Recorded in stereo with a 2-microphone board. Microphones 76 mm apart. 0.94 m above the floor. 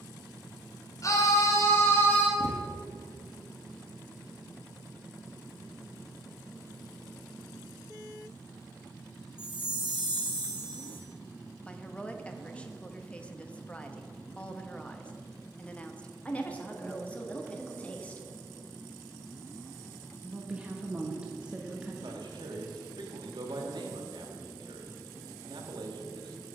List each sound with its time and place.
1.0 s a scream: 45° left (ahead or behind), 2.5 m; by 2.3 s 20° left (ahead or behind), 2.5 m
2.4 s a thud: 40° right (ahead or behind), 3 m
9.4 s a chime: 55° right (ahead or behind), 3 m
11.7 s a woman speaking: 15° left (ahead or behind), 0.9 m
16.2 s a woman speaking: 15° left (ahead or behind), 1.4 m
20.2 s a woman speaking: 15° right (ahead or behind), 1.0 m
22.0 s a man speaking: 75° right (ahead or behind), 1.7 m